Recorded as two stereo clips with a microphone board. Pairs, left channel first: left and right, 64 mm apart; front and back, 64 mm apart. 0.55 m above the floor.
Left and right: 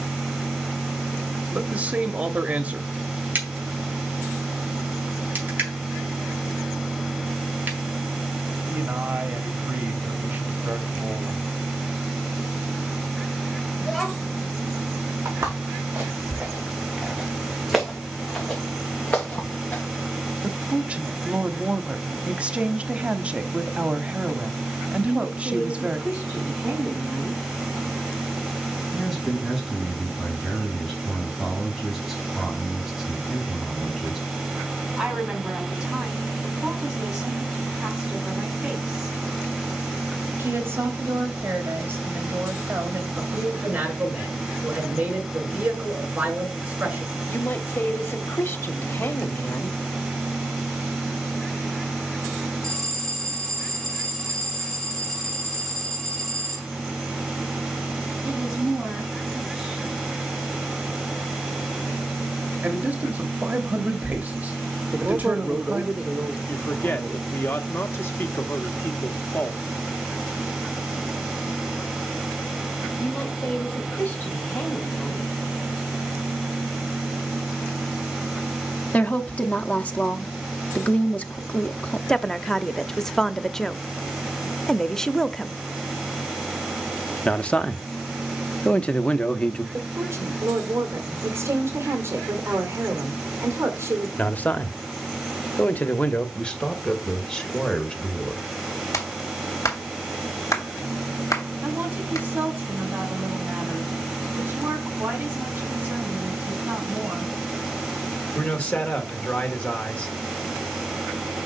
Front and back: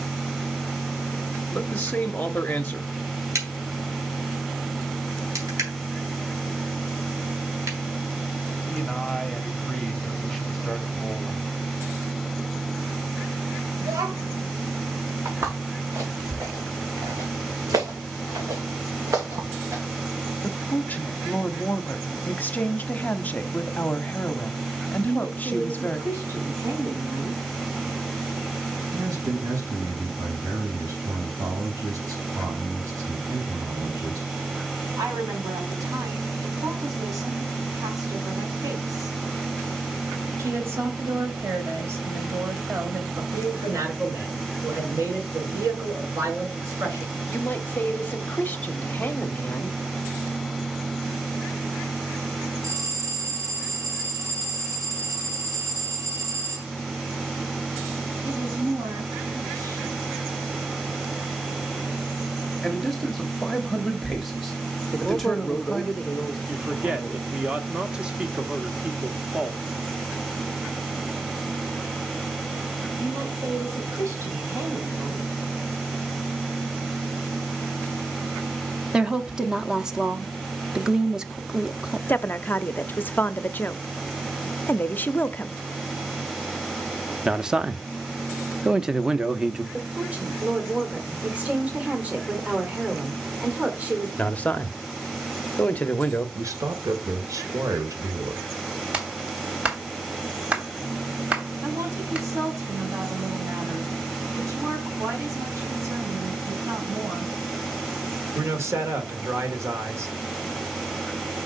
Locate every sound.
1.5 s a man speaking: 45° right, 0.7 m
3.4 s a crack: 150° right, 4.5 m
8.7 s a man speaking: 90° right, 1.5 m
13.8 s a child speaking: straight behind, 1.2 m
15.2 s footsteps: 135° right, 3.5 m; by 19.8 s 145° left, 3.5 m
20.4 s a woman speaking: 40° right, 0.9 m
25.0 s a woman speaking: 155° right, 4.5 m
28.9 s a man speaking: straight behind, 5 m
35.0 s a woman speaking: 170° right, 5 m
40.4 s a woman speaking: 140° right, 3.5 m
43.2 s a man speaking: 155° right, 6 m
47.3 s a woman speaking: 55° left, 1.0 m
52.6 s a bell: 170° left, 5 m
58.2 s a woman speaking: 170° right, 5 m
62.6 s a man speaking: 90° right, 1.4 m
64.9 s a man speaking: 65° right, 0.8 m
66.5 s a woman speaking: 120° left, 0.9 m
73.0 s a woman speaking: 145° left, 3 m
78.9 s a woman speaking: 120° left, 0.8 m
82.1 s a woman speaking: 15° left, 0.6 m
87.2 s a man speaking: 125° left, 0.6 m
89.7 s a woman speaking: 120° right, 2 m
94.2 s a man speaking: 50° left, 0.8 m
96.3 s a man speaking: 165° left, 1.7 m
98.9 s a clap: 115° left, 3 m
101.6 s a woman speaking: 150° right, 5.5 m
108.3 s a man speaking: 155° left, 1.7 m